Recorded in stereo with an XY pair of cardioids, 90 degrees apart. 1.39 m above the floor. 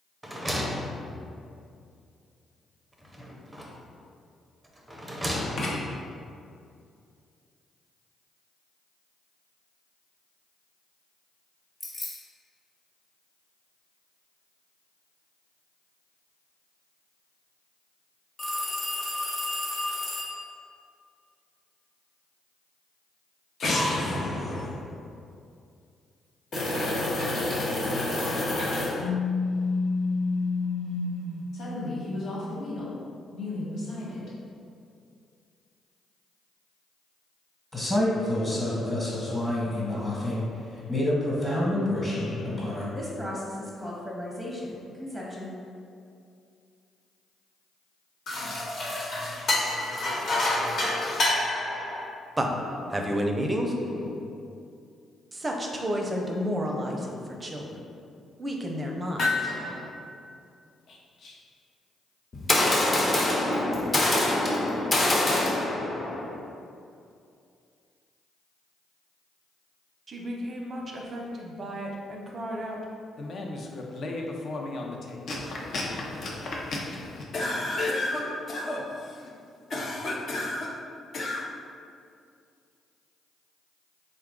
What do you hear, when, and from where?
0.2 s a rattle: 15° right, 0.6 m
5.6 s writing: 65° left, 0.9 m
11.8 s keys jangling: 25° left, 1.2 m
18.4 s a phone ringing: 30° left, 1.2 m
23.6 s an explosion: 50° left, 0.8 m
26.5 s boiling: 65° left, 1.5 m
29.0 s a pop: 50° left, 1.4 m
31.5 s a woman speaking: 65° left, 1.5 m
37.7 s a man speaking: 20° left, 1.3 m
43.0 s a woman speaking: 10° right, 0.7 m
48.3 s dishes clattering: 60° left, 1.3 m
52.4 s a man speaking: 25° right, 0.5 m
55.3 s a woman speaking: 30° right, 0.5 m
59.2 s hammering: 65° left, 1.5 m
60.9 s whispering: 60° left, 0.8 m
62.3 s a gunshot: 30° left, 0.8 m
70.1 s a woman speaking: 50° right, 0.6 m
73.2 s a man speaking: 50° left, 0.6 m
75.3 s chewing: 55° left, 0.6 m
77.3 s a cough: 50° left, 0.7 m